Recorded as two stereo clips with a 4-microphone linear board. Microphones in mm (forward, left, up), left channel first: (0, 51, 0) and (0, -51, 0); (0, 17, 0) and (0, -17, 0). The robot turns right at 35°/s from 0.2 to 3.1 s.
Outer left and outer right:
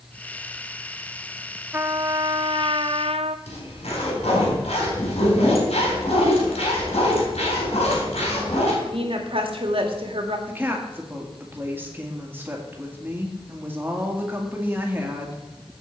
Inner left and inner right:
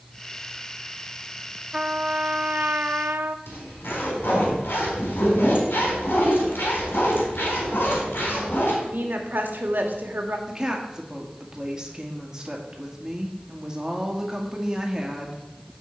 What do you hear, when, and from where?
1.7 s a trumpet: 155° right, 0.6 m; by 3.4 s 110° right, 0.6 m
3.5 s a zipper: 80° left, 4 m
8.9 s a woman speaking: 60° right (ahead or behind), 1.8 m
10.5 s a woman speaking: 20° right (ahead or behind), 1.8 m